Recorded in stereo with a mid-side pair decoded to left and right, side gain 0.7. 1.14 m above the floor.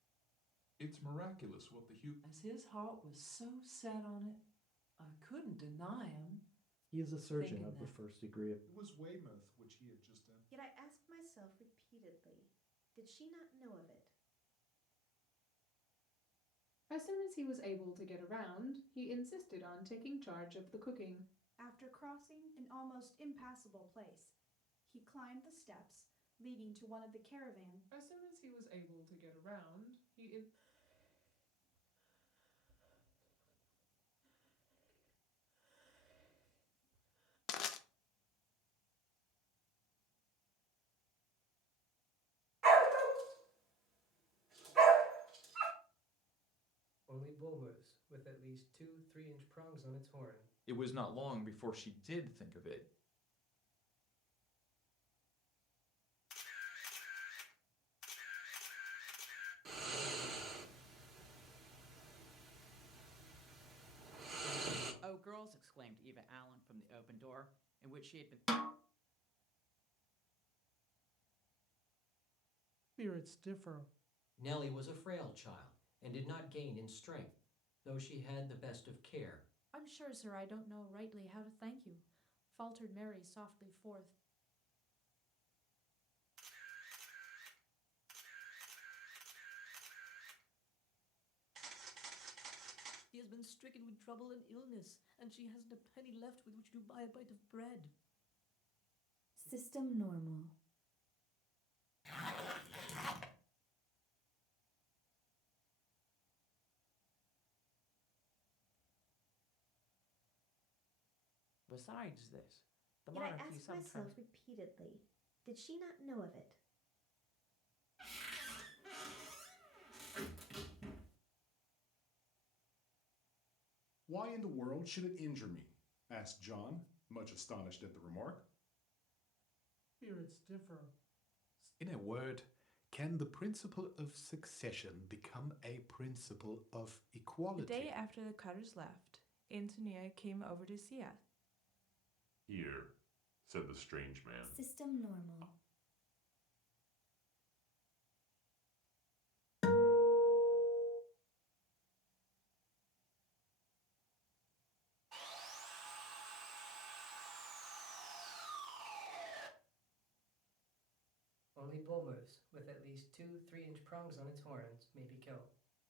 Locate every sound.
0.8 s a woman speaking: 20° left, 2 m
2.2 s a woman speaking: 20° right, 1.6 m
6.9 s a man speaking: 10° right, 0.7 m
8.7 s a man speaking: 45° right, 1.7 m
10.5 s a woman speaking: 30° right, 1.3 m
16.9 s a woman speaking: straight ahead, 1.7 m
21.6 s a woman speaking: 10° right, 1.5 m
27.9 s a woman speaking: 70° right, 1.1 m
30.5 s whispering: 30° right, 2 m
37.5 s crushing: 50° left, 0.6 m
42.6 s a dog barking: 30° right, 1.6 m
47.1 s a man speaking: 10° right, 2.0 m
50.7 s a man speaking: 15° left, 0.7 m
56.3 s a camera shutter: 45° left, 1.1 m
59.6 s snoring: 35° right, 1.6 m
65.0 s a woman speaking: 30° right, 0.6 m
68.5 s a snare drum: 10° left, 1.0 m
73.0 s a woman speaking: 25° right, 0.5 m
74.4 s a man speaking: 40° left, 1.3 m
79.7 s a woman speaking: 10° right, 0.7 m
86.4 s a camera shutter: 40° right, 1.0 m
93.1 s a man speaking: 40° left, 0.6 m
99.4 s a woman speaking: 20° right, 0.6 m
102.0 s a zipper: 15° left, 0.8 m
111.7 s a woman speaking: 55° left, 0.5 m
113.1 s a woman speaking: 25° right, 0.7 m
118.0 s a cupboard door: 10° right, 1.5 m
124.1 s a man speaking: 40° left, 1.0 m
130.0 s a woman speaking: 5° right, 2 m
131.8 s a man speaking: 10° left, 0.6 m
137.6 s a woman speaking: 35° right, 0.5 m
142.5 s a man speaking: 65° right, 0.9 m
144.4 s a woman speaking: 20° left, 1.0 m
149.6 s a guitar: 35° left, 0.8 m
155.1 s sawing: 40° right, 1.4 m
161.6 s a man speaking: 45° right, 1.6 m